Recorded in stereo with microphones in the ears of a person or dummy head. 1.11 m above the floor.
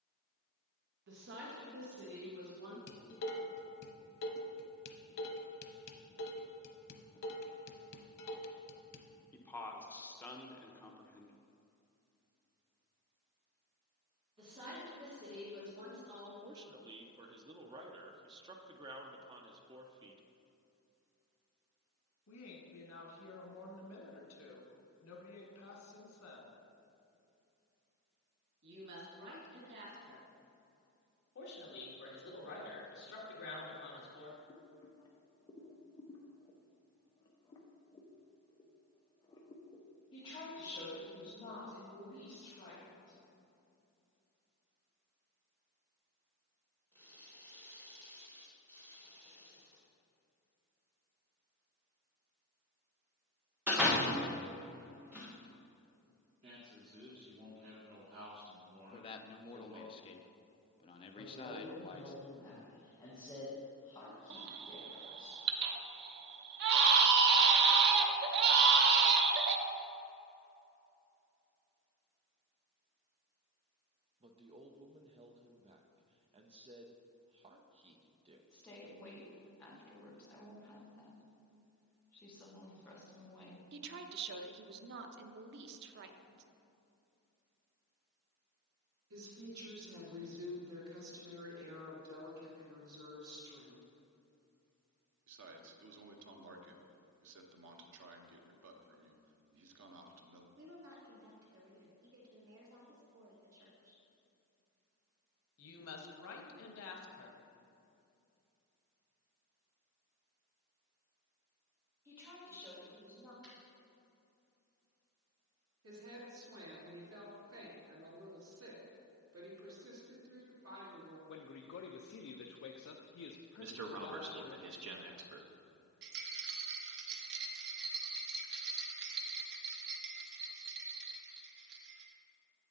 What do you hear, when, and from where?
1.1 s a woman speaking: 60° right (ahead or behind), 1.0 m; by 2.8 s 65° right (ahead or behind), 2 m
2.9 s dishes clattering: 60° left (ahead or behind), 0.9 m
9.3 s a man speaking: 10° left (ahead or behind), 0.7 m
14.4 s a woman speaking: 30° right (ahead or behind), 2.5 m
16.4 s a man speaking: 20° right (ahead or behind), 0.5 m
22.3 s a woman speaking: 85° left, 1.9 m
28.6 s a woman speaking: 55° right (ahead or behind), 1.8 m
31.4 s a man speaking: 55° left (ahead or behind), 2 m
34.5 s boiling: 15° left (ahead or behind), 0.7 m
40.1 s a woman speaking: 25° left (ahead or behind), 2.5 m
46.9 s crushing: 25° right (ahead or behind), 1.3 m
53.7 s a door slam: 10° right (ahead or behind), 1.2 m
56.4 s a man speaking: 40° right (ahead or behind), 1.3 m
58.9 s a man speaking: 30° left (ahead or behind), 0.5 m
61.1 s a man speaking: 15° left (ahead or behind), 1.6 m
64.3 s a baby crying: 55° right (ahead or behind), 0.6 m
74.2 s a man speaking: 30° right (ahead or behind), 0.5 m
78.5 s a woman speaking: 5° left (ahead or behind), 1.4 m
83.7 s a woman speaking: 55° right (ahead or behind), 0.7 m
89.1 s a woman speaking: 80° right, 2.0 m
95.3 s a man speaking: 60° right (ahead or behind), 0.8 m
100.6 s a woman speaking: 70° right (ahead or behind), 1.8 m
105.6 s a woman speaking: 75° left (ahead or behind), 1.2 m
112.0 s a woman speaking: 15° right (ahead or behind), 2.0 m
113.4 s a finger snap: 50° right (ahead or behind), 1.8 m
115.8 s a woman speaking: 70° right (ahead or behind), 2.0 m
121.3 s a man speaking: 65° left (ahead or behind), 0.5 m
123.6 s a man speaking: 75° right (ahead or behind), 0.9 m
126.0 s a rattle: 50° right (ahead or behind), 0.7 m